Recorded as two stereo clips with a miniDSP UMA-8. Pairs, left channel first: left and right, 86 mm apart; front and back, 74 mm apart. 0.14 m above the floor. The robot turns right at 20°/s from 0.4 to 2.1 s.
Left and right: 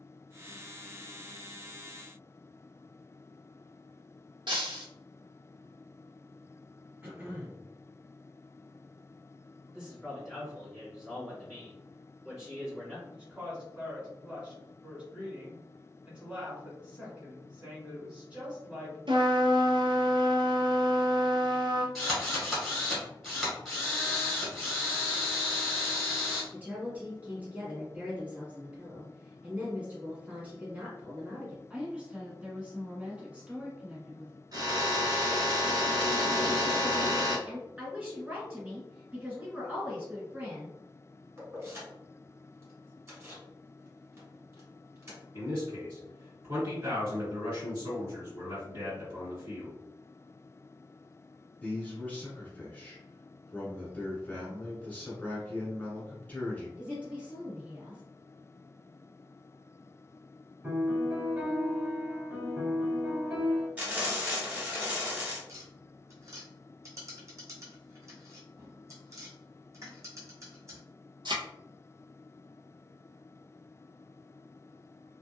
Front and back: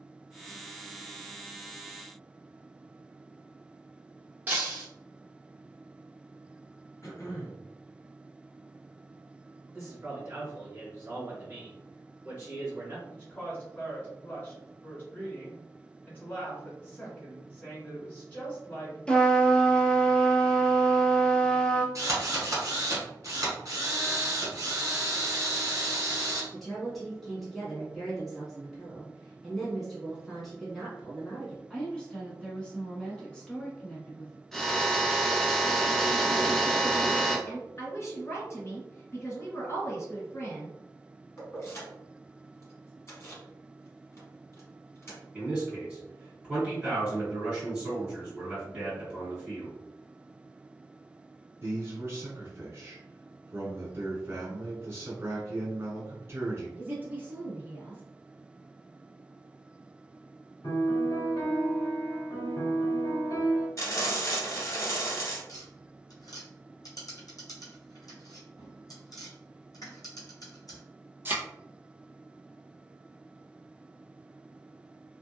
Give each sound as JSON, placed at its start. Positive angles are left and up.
{"t": 4.5, "sound": "breaking glass", "azimuth_deg": -115, "distance_m": 1.0}
{"t": 7.0, "sound": "throat clearing", "azimuth_deg": -30, "distance_m": 1.6}
{"t": 9.7, "sound": "a man speaking", "azimuth_deg": 175, "distance_m": 1.8}
{"t": 13.1, "sound": "a woman speaking", "azimuth_deg": -35, "distance_m": 1.8}
{"t": 19.1, "sound": "a trumpet", "azimuth_deg": -75, "distance_m": 0.5}
{"t": 21.9, "sound": "a drill", "azimuth_deg": 180, "distance_m": 1.4}
{"t": 26.5, "sound": "a woman speaking", "azimuth_deg": -80, "distance_m": 1.4}
{"t": 31.7, "sound": "a woman speaking", "azimuth_deg": -45, "distance_m": 1.0}
{"t": 34.5, "sound": "a drill", "azimuth_deg": -85, "distance_m": 0.9}
{"t": 37.5, "sound": "a woman speaking", "azimuth_deg": -25, "distance_m": 2.0}
{"t": 41.4, "sound": "keys jangling", "azimuth_deg": -40, "distance_m": 1.6}
{"t": 45.3, "sound": "a man speaking", "azimuth_deg": -120, "distance_m": 1.9}
{"t": 51.6, "sound": "a man speaking", "azimuth_deg": 155, "distance_m": 1.5}
{"t": 56.8, "sound": "a woman speaking", "azimuth_deg": -145, "distance_m": 1.1}
{"t": 60.6, "sound": "a piano", "azimuth_deg": -25, "distance_m": 1.3}
{"t": 63.8, "sound": "frying", "azimuth_deg": -25, "distance_m": 1.1}
{"t": 65.5, "sound": "tapping", "azimuth_deg": -35, "distance_m": 1.2}
{"t": 71.2, "sound": "a thud", "azimuth_deg": -115, "distance_m": 0.5}